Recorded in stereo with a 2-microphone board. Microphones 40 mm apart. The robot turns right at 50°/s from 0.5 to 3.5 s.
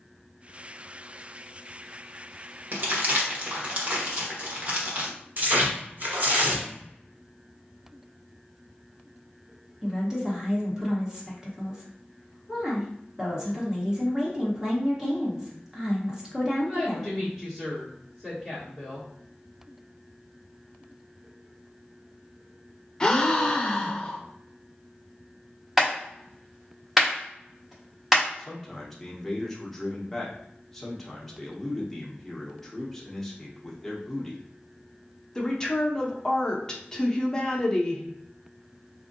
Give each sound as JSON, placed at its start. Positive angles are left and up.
{"t": 2.7, "sound": "crumpling", "side_deg": -45, "distance_m": 1.1}
{"t": 5.4, "sound": "tearing paper", "side_deg": -55, "distance_m": 1.7}
{"t": 9.8, "sound": "a woman speaking", "side_deg": -15, "distance_m": 1.0}
{"t": 16.7, "sound": "a woman speaking", "side_deg": -5, "distance_m": 1.3}
{"t": 23.0, "sound": "a gasp", "side_deg": 20, "distance_m": 0.6}
{"t": 25.8, "sound": "a clap", "side_deg": -5, "distance_m": 1.2}
{"t": 28.4, "sound": "a man speaking", "side_deg": 10, "distance_m": 0.8}
{"t": 35.4, "sound": "a woman speaking", "side_deg": 20, "distance_m": 0.7}